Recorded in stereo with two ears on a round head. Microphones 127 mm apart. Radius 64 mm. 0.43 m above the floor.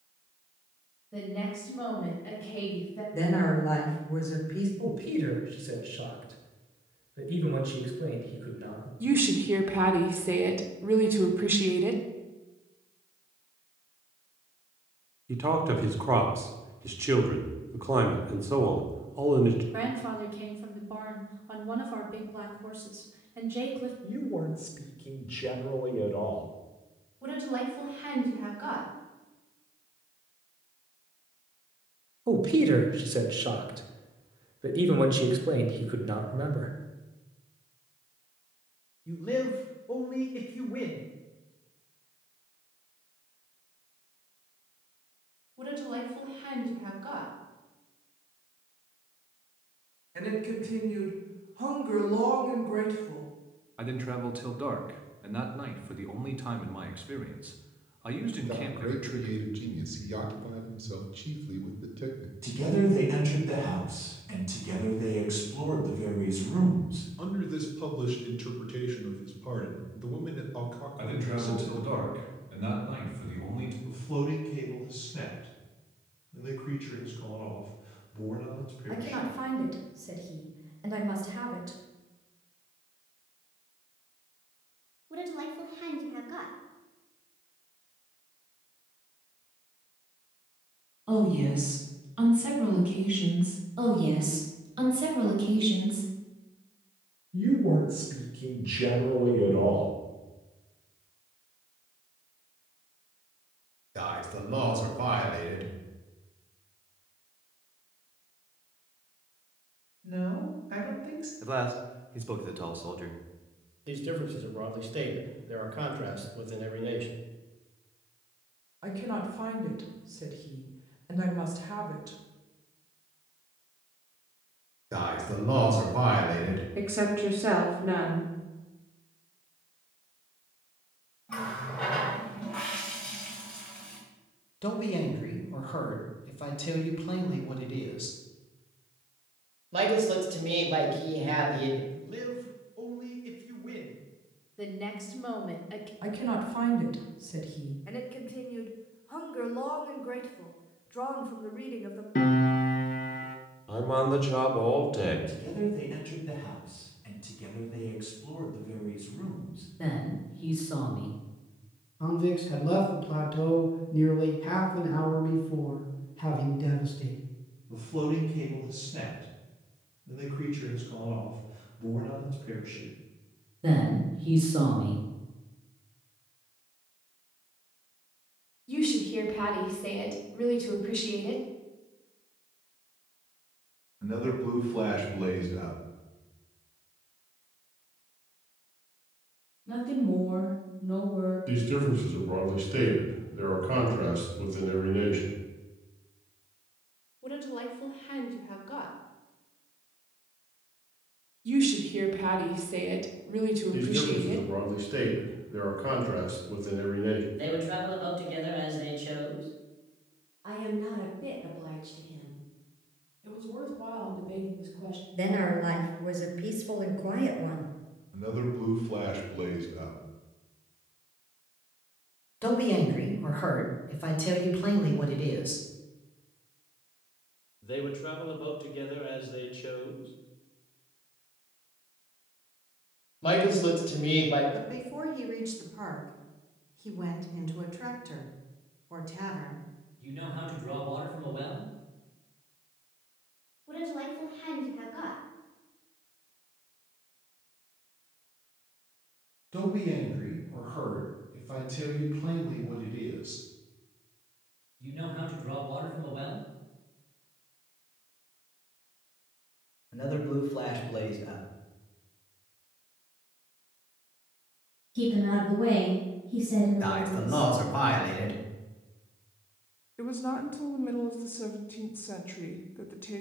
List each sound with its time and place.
1.1 s a woman speaking: centre (ahead or behind), 2 m; by 3.0 s 30° left (ahead or behind), 2.5 m
3.1 s a woman speaking: 20° left (ahead or behind), 1.8 m
4.8 s a man speaking: 75° right (ahead or behind), 2.5 m
9.0 s a woman speaking: 15° right (ahead or behind), 0.8 m
15.3 s a man speaking: 20° right (ahead or behind), 0.8 m
19.7 s a woman speaking: 20° right (ahead or behind), 1.2 m
24.0 s a man speaking: 15° left (ahead or behind), 1.0 m
27.2 s a woman speaking: 15° right (ahead or behind), 2.5 m
32.3 s a man speaking: 30° right (ahead or behind), 0.9 m
39.1 s a man speaking: 15° left (ahead or behind), 1.0 m
45.6 s a woman speaking: 35° right (ahead or behind), 2.5 m
50.1 s a woman speaking: 60° right (ahead or behind), 2.5 m
53.8 s a man speaking: 10° right (ahead or behind), 0.8 m
58.4 s a man speaking: 45° right (ahead or behind), 1.3 m
62.4 s a man speaking: 20° right (ahead or behind), 3 m
67.2 s a man speaking: 5° right (ahead or behind), 1.5 m
71.0 s a man speaking: 55° right (ahead or behind), 2.5 m
73.8 s a man speaking: 10° left (ahead or behind), 3 m
78.9 s a woman speaking: 25° right (ahead or behind), 1.9 m
85.1 s a woman speaking: 25° right (ahead or behind), 1.4 m
91.1 s a woman speaking: 10° right (ahead or behind), 3 m
93.8 s a woman speaking: 35° right (ahead or behind), 2 m
97.3 s a man speaking: 70° right (ahead or behind), 2.5 m
104.0 s a man speaking: 55° right (ahead or behind), 1.7 m
110.0 s a woman speaking: 65° right (ahead or behind), 2.5 m
111.4 s a man speaking: 15° right (ahead or behind), 0.8 m
113.9 s a man speaking: 45° right (ahead or behind), 1.3 m
118.8 s a woman speaking: 25° right (ahead or behind), 1.7 m
124.9 s a man speaking: 25° right (ahead or behind), 1.2 m
126.8 s a woman speaking: 20° right (ahead or behind), 1.0 m
131.3 s a running tap: 5° left (ahead or behind), 1.8 m
134.6 s a man speaking: 40° left (ahead or behind), 1.4 m
139.7 s a woman speaking: 45° right (ahead or behind), 1.8 m
141.9 s a man speaking: 45° right (ahead or behind), 2 m
144.6 s a woman speaking: 5° left (ahead or behind), 0.9 m
146.0 s a woman speaking: 40° right (ahead or behind), 1.6 m
147.9 s a woman speaking: 10° left (ahead or behind), 1.1 m
152.2 s a piano: 60° left (ahead or behind), 0.8 m
153.7 s a man speaking: centre (ahead or behind), 1.1 m
155.3 s a man speaking: 10° left (ahead or behind), 3.5 m
159.8 s a man speaking: 10° left (ahead or behind), 1.7 m
162.0 s a man speaking: 35° left (ahead or behind), 2 m
167.7 s a man speaking: 35° right (ahead or behind), 3 m
173.6 s a man speaking: 40° right (ahead or behind), 1.3 m
178.7 s a woman speaking: 10° left (ahead or behind), 2 m
184.0 s a man speaking: 10° right (ahead or behind), 3 m
189.7 s a woman speaking: 5° left (ahead or behind), 3.5 m
191.5 s a man speaking: 60° right (ahead or behind), 2.5 m
197.2 s a woman speaking: 40° left (ahead or behind), 1.3 m
201.4 s a woman speaking: 50° right (ahead or behind), 1.2 m
203.7 s a man speaking: 20° right (ahead or behind), 1.9 m
207.3 s a man speaking: 65° right (ahead or behind), 3 m
210.4 s a woman speaking: 30° right (ahead or behind), 1.6 m
213.2 s a woman speaking: 40° right (ahead or behind), 3.5 m
215.2 s a woman speaking: 55° right (ahead or behind), 1.7 m
218.1 s a man speaking: 45° right (ahead or behind), 1.6 m
222.4 s a man speaking: 15° left (ahead or behind), 1.7 m
227.6 s a man speaking: 35° left (ahead or behind), 1.2 m
233.2 s a woman speaking: 40° left (ahead or behind), 1.5 m
234.5 s a woman speaking: 25° right (ahead or behind), 1.4 m
240.0 s a man speaking: 50° right (ahead or behind), 3.5 m
243.7 s a woman speaking: 15° left (ahead or behind), 2.5 m
249.5 s a man speaking: 15° right (ahead or behind), 2 m
254.8 s a man speaking: 55° right (ahead or behind), 2.5 m
259.9 s a man speaking: 30° left (ahead or behind), 1.7 m
264.9 s a woman speaking: 30° right (ahead or behind), 3.5 m
266.8 s a man speaking: 15° left (ahead or behind), 1.5 m
270.0 s a woman speaking: 15° left (ahead or behind), 0.7 m